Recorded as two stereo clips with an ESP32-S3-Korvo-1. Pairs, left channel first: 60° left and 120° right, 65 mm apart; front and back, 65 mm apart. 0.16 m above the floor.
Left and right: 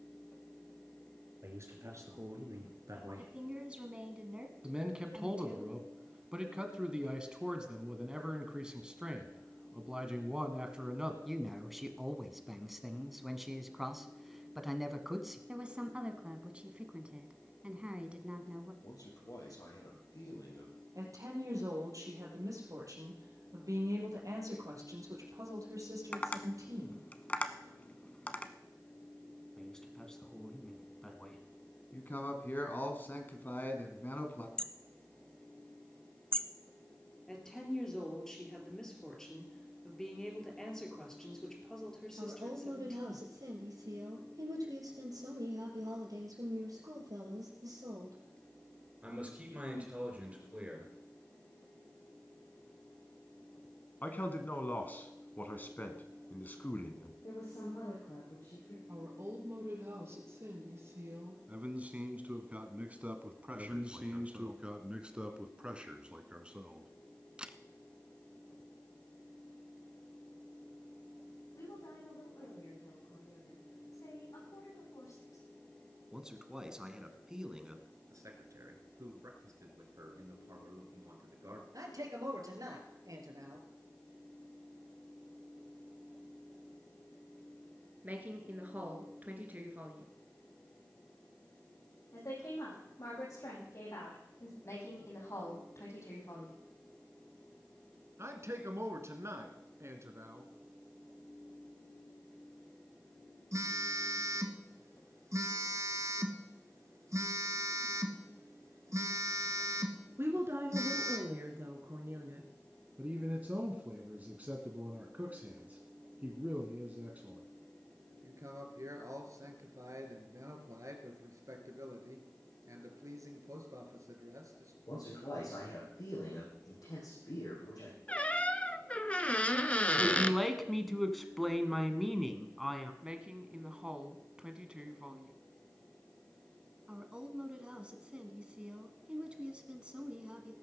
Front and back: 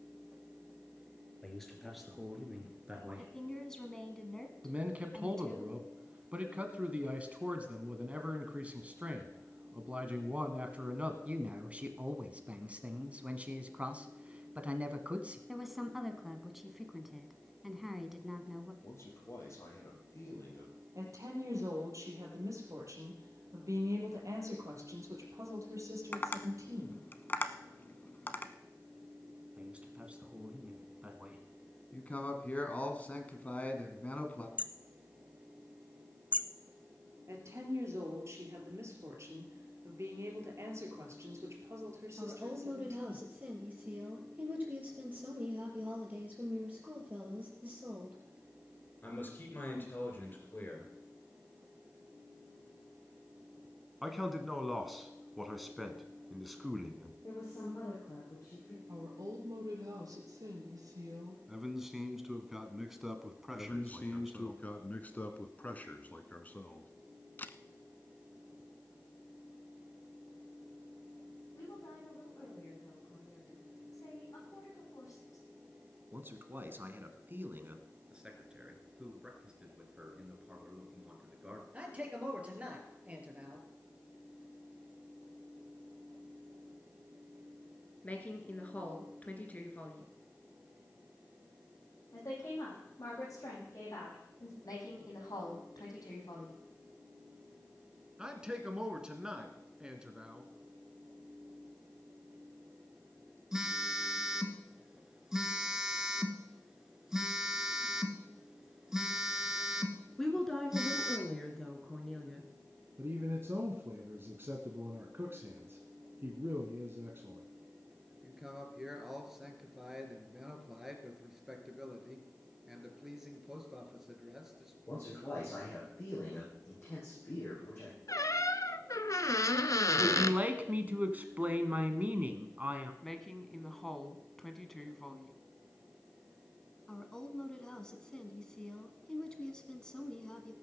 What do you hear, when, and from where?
1.4 s a man speaking: 80° right, 3.5 m; by 3.3 s 120° right, 3 m
3.2 s a woman speaking: 70° right, 1.4 m
4.6 s a man speaking: 170° right, 1.3 m
11.2 s a man speaking: 155° left, 1.1 m
15.5 s a woman speaking: 100° right, 1.1 m
18.8 s a man speaking: 45° left, 4 m
20.9 s a woman speaking: 145° right, 4 m
26.1 s tapping: 15° left, 0.8 m
29.6 s a man speaking: 130° left, 1.8 m
31.9 s a man speaking: 45° left, 1.7 m
34.6 s hammering: 130° left, 0.6 m
37.3 s a woman speaking: 140° left, 3.5 m
42.2 s a woman speaking: 115° right, 4.5 m
49.0 s a man speaking: 55° right, 3 m
54.0 s a man speaking: 90° left, 1.4 m
57.2 s a woman speaking: 45° left, 5.5 m
58.9 s a woman speaking: 165° right, 5 m
61.5 s a man speaking: 100° right, 1.0 m
63.5 s a man speaking: 55° right, 1.4 m
67.4 s a camera shutter: 50° right, 0.5 m
71.5 s a woman speaking: 30° left, 9 m
76.1 s a man speaking: 170° left, 1.4 m
78.1 s a man speaking: 105° right, 2.5 m
81.7 s a man speaking: 110° right, 3 m
88.0 s a woman speaking: 60° right, 2.5 m
92.1 s a woman speaking: 35° left, 7 m
94.6 s a woman speaking: 20° left, 5.5 m
98.2 s a man speaking: 105° right, 1.7 m
103.5 s a phone buzzing: 100° right, 1.1 m
110.2 s a woman speaking: 85° right, 1.9 m
113.0 s a man speaking: 170° right, 1.3 m
118.2 s a man speaking: 95° right, 3 m
124.9 s a man speaking: 50° left, 8 m
128.1 s a squeak: 5° right, 0.6 m
130.0 s a man speaking: 150° left, 1.2 m
133.0 s a woman speaking: 75° right, 1.2 m
136.9 s a woman speaking: 65° right, 1.5 m